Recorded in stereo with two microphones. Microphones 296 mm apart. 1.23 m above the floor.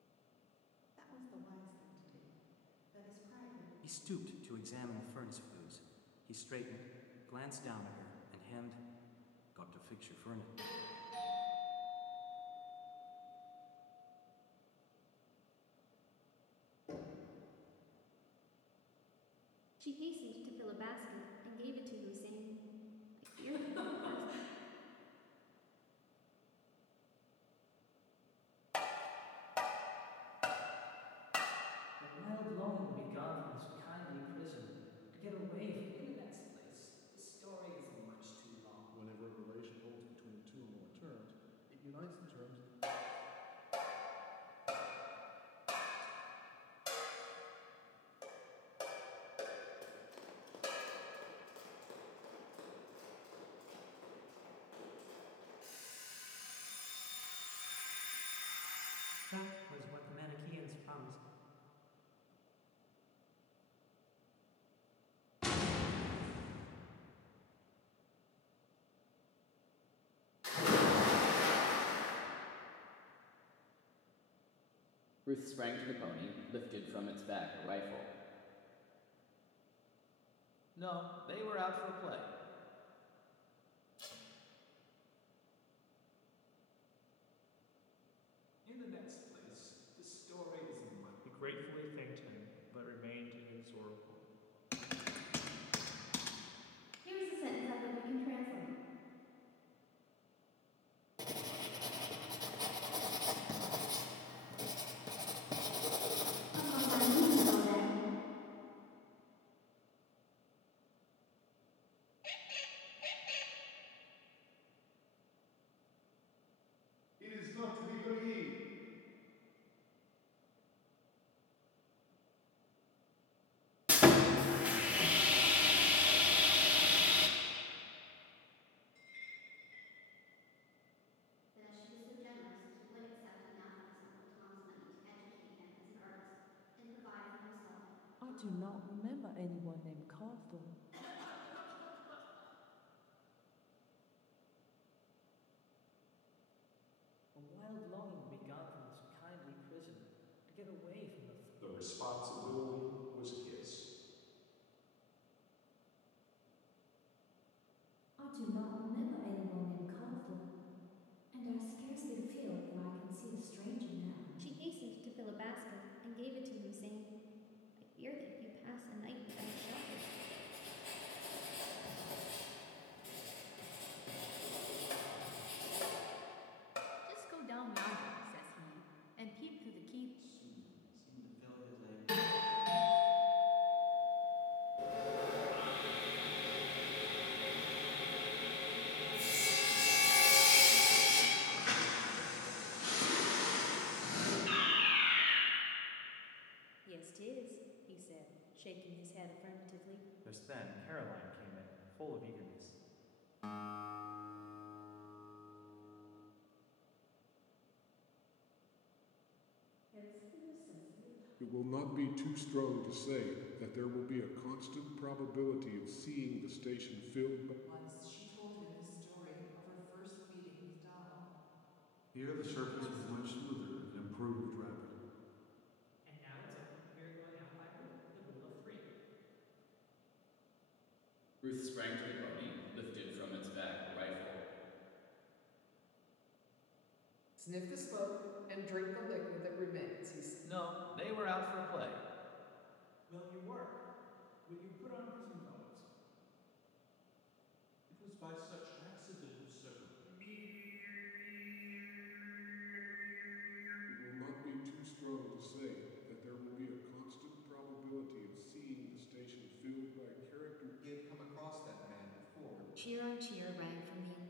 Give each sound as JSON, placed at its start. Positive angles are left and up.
{"t": 1.0, "sound": "a woman speaking", "side_deg": 0, "distance_m": 1.4}
{"t": 3.8, "sound": "a man speaking", "side_deg": 55, "distance_m": 0.7}
{"t": 10.6, "sound": "a doorbell", "side_deg": 70, "distance_m": 3.5}
{"t": 16.9, "sound": "knocking", "side_deg": 25, "distance_m": 1.9}
{"t": 19.8, "sound": "a woman speaking", "side_deg": -55, "distance_m": 0.6}
{"t": 23.2, "sound": "a giggle", "side_deg": 70, "distance_m": 1.8}
{"t": 28.7, "sound": "tapping", "side_deg": 5, "distance_m": 1.0}
{"t": 32.0, "sound": "a man speaking", "side_deg": 65, "distance_m": 3.0}
{"t": 35.9, "sound": "a man speaking", "side_deg": -20, "distance_m": 2.5}
{"t": 38.9, "sound": "a man speaking", "side_deg": -20, "distance_m": 0.7}
{"t": 42.8, "sound": "tapping", "side_deg": 15, "distance_m": 2.0}
{"t": 49.8, "sound": "running footsteps", "side_deg": -15, "distance_m": 1.8}
{"t": 55.6, "sound": "an alarm clock", "side_deg": 70, "distance_m": 3.5}
{"t": 59.3, "sound": "a man speaking", "side_deg": -60, "distance_m": 0.8}
{"t": 65.4, "sound": "an explosion", "side_deg": 0, "distance_m": 1.3}
{"t": 70.4, "sound": "a splash", "side_deg": 60, "distance_m": 3.5}
{"t": 75.3, "sound": "a man speaking", "side_deg": -10, "distance_m": 0.5}
{"t": 80.8, "sound": "a man speaking", "side_deg": 15, "distance_m": 0.9}
{"t": 84.0, "sound": "tape being pulled", "side_deg": 15, "distance_m": 1.0}
{"t": 88.7, "sound": "a man speaking", "side_deg": 75, "distance_m": 2.5}
{"t": 91.2, "sound": "a man speaking", "side_deg": 85, "distance_m": 0.9}
{"t": 94.7, "sound": "typing on a keyboard", "side_deg": 5, "distance_m": 0.6}
{"t": 97.0, "sound": "a woman speaking", "side_deg": 10, "distance_m": 1.9}
{"t": 101.2, "sound": "writing", "side_deg": -15, "distance_m": 0.6}
{"t": 106.6, "sound": "a woman speaking", "side_deg": 65, "distance_m": 3.0}
{"t": 112.2, "sound": "a squeak", "side_deg": 30, "distance_m": 0.5}
{"t": 117.2, "sound": "a man speaking", "side_deg": -25, "distance_m": 3.0}
{"t": 123.9, "sound": "sawing", "side_deg": -5, "distance_m": 0.7}
{"t": 128.9, "sound": "a clink", "side_deg": 30, "distance_m": 3.0}
{"t": 131.6, "sound": "a woman speaking", "side_deg": 80, "distance_m": 3.0}
{"t": 138.2, "sound": "a woman speaking", "side_deg": -5, "distance_m": 0.6}
{"t": 140.9, "sound": "a cough", "side_deg": 85, "distance_m": 2.5}
{"t": 147.3, "sound": "a man speaking", "side_deg": 25, "distance_m": 1.0}
{"t": 151.6, "sound": "a man speaking", "side_deg": 85, "distance_m": 2.5}
{"t": 158.2, "sound": "a woman speaking", "side_deg": 60, "distance_m": 3.0}
{"t": 164.4, "sound": "a woman speaking", "side_deg": -25, "distance_m": 1.0}
{"t": 169.3, "sound": "writing", "side_deg": 45, "distance_m": 2.0}
{"t": 174.9, "sound": "tapping", "side_deg": 45, "distance_m": 1.3}
{"t": 177.0, "sound": "a woman speaking", "side_deg": 40, "distance_m": 0.8}
{"t": 180.2, "sound": "a man speaking", "side_deg": 70, "distance_m": 2.0}
{"t": 182.1, "sound": "a doorbell", "side_deg": 55, "distance_m": 2.5}
{"t": 184.8, "sound": "sawing", "side_deg": 25, "distance_m": 2.5}
{"t": 191.3, "sound": "breathing", "side_deg": 55, "distance_m": 1.9}
{"t": 194.5, "sound": "a fire alarm", "side_deg": 0, "distance_m": 2.5}
{"t": 196.9, "sound": "a woman speaking", "side_deg": 25, "distance_m": 0.8}
{"t": 200.2, "sound": "a man speaking", "side_deg": -5, "distance_m": 1.0}
{"t": 203.4, "sound": "a guitar", "side_deg": 0, "distance_m": 0.5}
{"t": 209.9, "sound": "a woman speaking", "side_deg": 5, "distance_m": 2.5}
{"t": 211.4, "sound": "a man speaking", "side_deg": 35, "distance_m": 0.6}
{"t": 217.6, "sound": "a woman speaking", "side_deg": 70, "distance_m": 3.0}
{"t": 222.1, "sound": "a man speaking", "side_deg": 60, "distance_m": 1.4}
{"t": 226.1, "sound": "a man speaking", "side_deg": 75, "distance_m": 3.5}
{"t": 231.4, "sound": "a man speaking", "side_deg": 40, "distance_m": 1.9}
{"t": 237.4, "sound": "a woman speaking", "side_deg": -30, "distance_m": 1.4}
{"t": 240.4, "sound": "a man speaking", "side_deg": 0, "distance_m": 0.9}
{"t": 243.1, "sound": "a woman speaking", "side_deg": -5, "distance_m": 2.0}
{"t": 247.9, "sound": "a man speaking", "side_deg": 0, "distance_m": 2.5}
{"t": 250.0, "sound": "singing", "side_deg": 10, "distance_m": 1.7}
{"t": 253.9, "sound": "a man speaking", "side_deg": 35, "distance_m": 1.3}
{"t": 260.8, "sound": "a man speaking", "side_deg": 0, "distance_m": 2.5}
{"t": 262.8, "sound": "a woman speaking", "side_deg": -55, "distance_m": 0.7}